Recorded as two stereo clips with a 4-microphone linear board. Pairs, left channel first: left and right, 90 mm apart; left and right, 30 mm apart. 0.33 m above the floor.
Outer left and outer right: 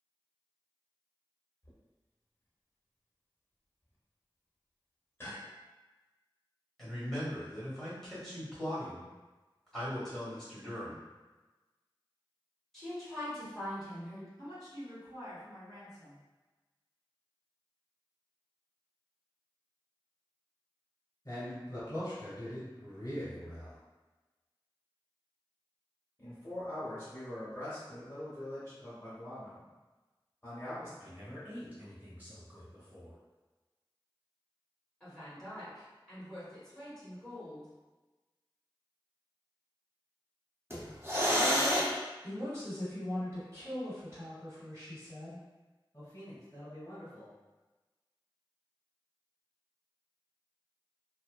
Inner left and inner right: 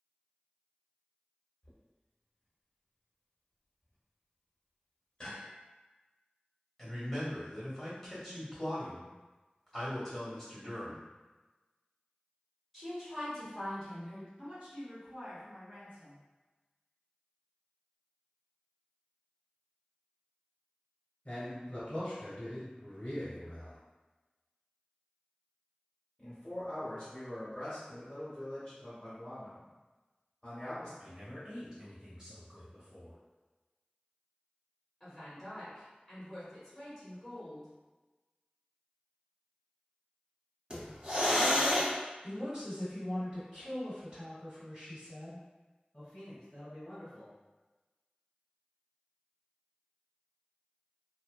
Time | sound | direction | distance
1.6 | knocking | 25° left (ahead or behind) | 0.7 m
6.8 | a man speaking | 5° left (ahead or behind) | 1.3 m
12.7 | a woman speaking | centre (ahead or behind) | 1.4 m
14.4 | a woman speaking | 45° right (ahead or behind) | 2.0 m
21.2 | a man speaking | 40° left (ahead or behind) | 1.2 m
26.2 | a man speaking | 25° left (ahead or behind) | 1.0 m
31.0 | a woman speaking | 20° right (ahead or behind) | 1.0 m
35.0 | a woman speaking | 5° left (ahead or behind) | 1.2 m
40.7 | a hiss | 30° right (ahead or behind) | 0.6 m
42.2 | a woman speaking | 35° right (ahead or behind) | 1.8 m
45.9 | a man speaking | 30° left (ahead or behind) | 1.4 m